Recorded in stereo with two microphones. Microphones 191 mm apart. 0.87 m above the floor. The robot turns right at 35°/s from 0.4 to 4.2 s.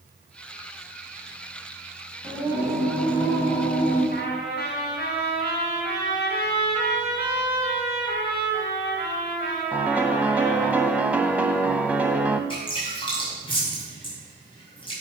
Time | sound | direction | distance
2.2 | singing | 20° right | 3 m
4.1 | a trumpet | 60° left (ahead or behind) | 3.5 m
9.7 | a piano | 10° right (ahead or behind) | 0.8 m
12.5 | dripping | 30° left (ahead or behind) | 5.5 m